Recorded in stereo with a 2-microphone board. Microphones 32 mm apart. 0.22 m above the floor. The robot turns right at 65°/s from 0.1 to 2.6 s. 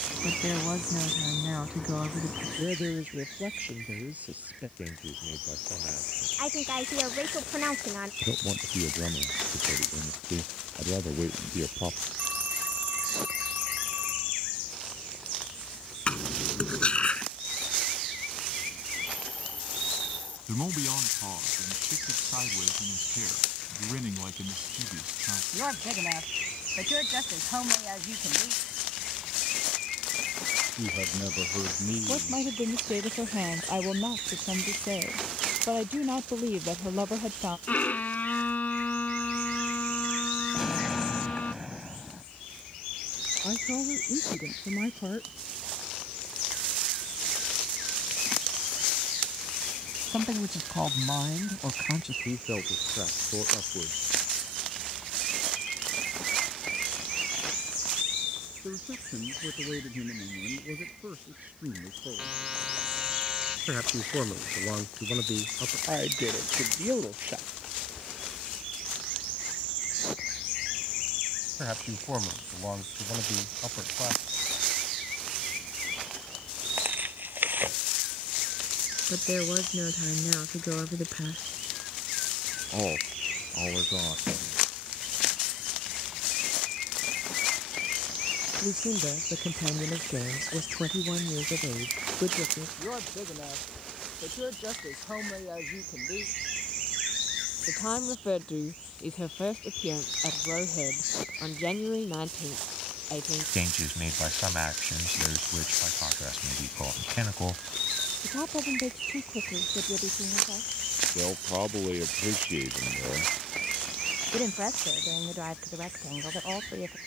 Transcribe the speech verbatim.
But there was no time now to go over the... Where there is reflection, there is suspect changes made by some action. I think I hear Rachel pronouncing on... I don't want to be a drummer, retorted earnestly. I'd rather wait and be a prop. The Mobian paused and shifted sideways in his chair, grinning like a mischievous child. You're big enough, but you're just as homely as you can be. You have never heard me. What might have been the state of her hands, I will not pretend to say, but I do not believe that her lover had found... I call her impudent for my part. Something which is called mind or consciousness. He felt his track soar upwards. The reception which awaited him in England was at first extremely cold. Perhaps his foremost belonged to one of the upper... I did it to deal with shot. Perhaps you foremost belongs to one of the upper classes. But there was no time now to go over the past. All, all are gone. Lucinda, the companion of James, was twenty-one years of age, good-looking. You're big enough, but you're just as homely as you can be. The time referred to is her first appearance at Roe Head on January nineteenth, eighteen... Changes made by some actions, those which, by contrast, may be called mechanical. The top oven bakes too quickly, said Libby to herself. They'll probably appreciate them, though. It impressed her during the drive to the rectangle that all three of her...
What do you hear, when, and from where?
0.2 s a woman speaking: 140° left; by 2.5 s 75° right
2.6 s a man speaking: 50° right (ahead or behind)
4.8 s a man speaking: 15° left (ahead or behind)
6.4 s a woman speaking: 40° right (ahead or behind)
8.2 s a man speaking: 50° right (ahead or behind)
12.2 s a phone ringing: 75° right (ahead or behind)
16.1 s cutlery clinking: 35° left (ahead or behind)
19.1 s a hiss: 45° left (ahead or behind)
20.5 s a man speaking: 35° right (ahead or behind)
25.5 s a woman speaking: 40° right (ahead or behind)
30.8 s a man speaking: 65° right (ahead or behind)
32.1 s a woman speaking: 65° right (ahead or behind)
37.7 s a violin: 55° left (ahead or behind)
40.5 s an explosion: 10° right (ahead or behind)
43.4 s a woman speaking: 65° left (ahead or behind)
50.1 s a man speaking: 10° right (ahead or behind)
52.2 s a man speaking: 25° right (ahead or behind)
58.6 s a man speaking: 55° right (ahead or behind)
62.2 s a buzzer: 20° right (ahead or behind)
63.7 s a man speaking: centre (ahead or behind)
65.9 s a man speaking: 55° right (ahead or behind)
71.6 s a man speaking: 10° right (ahead or behind)
76.8 s tearing paper: 75° right (ahead or behind)
79.1 s a woman speaking: 10° left (ahead or behind)
82.7 s a man speaking: 10° right (ahead or behind)
84.3 s a thud: 35° right (ahead or behind)
88.6 s a woman speaking: 10° right (ahead or behind)
92.8 s a woman speaking: centre (ahead or behind)
97.7 s a woman speaking: 30° left (ahead or behind)
103.5 s a man speaking: 15° right (ahead or behind)
108.2 s a woman speaking: 5° right (ahead or behind)
111.2 s a man speaking: 55° right (ahead or behind)
114.3 s a woman speaking: 30° right (ahead or behind)